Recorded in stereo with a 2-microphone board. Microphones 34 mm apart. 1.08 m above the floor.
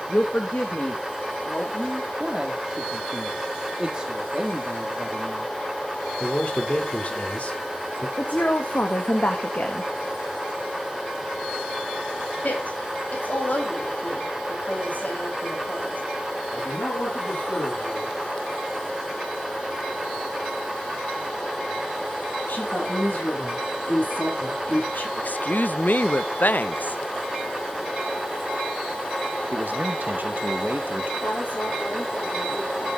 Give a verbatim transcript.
You'll forgive me, won't you? Why, she continued. It's your rainbow wedding. The worst of bakers is... It's your old father come back again. It, it's all over with you, the Colonel said from the car. I do not want to disturb you. She felt miserable, insulted, and excuse me with thanks. It was her intention to await her.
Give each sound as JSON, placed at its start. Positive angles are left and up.
{"t": 0.1, "sound": "a woman speaking", "side_deg": 70, "distance_m": 1.7}
{"t": 2.2, "sound": "a man speaking", "side_deg": -35, "distance_m": 1.8}
{"t": 6.2, "sound": "a man speaking", "side_deg": 45, "distance_m": 2.5}
{"t": 8.2, "sound": "a woman speaking", "side_deg": 75, "distance_m": 1.6}
{"t": 12.4, "sound": "a woman speaking", "side_deg": 60, "distance_m": 7.5}
{"t": 16.5, "sound": "a man speaking", "side_deg": 70, "distance_m": 9.0}
{"t": 22.5, "sound": "a woman speaking", "side_deg": 85, "distance_m": 6.5}
{"t": 25.2, "sound": "a woman speaking", "side_deg": 60, "distance_m": 0.6}
{"t": 29.5, "sound": "a man speaking", "side_deg": -70, "distance_m": 1.5}
{"t": 31.2, "sound": "a woman speaking", "side_deg": 85, "distance_m": 9.5}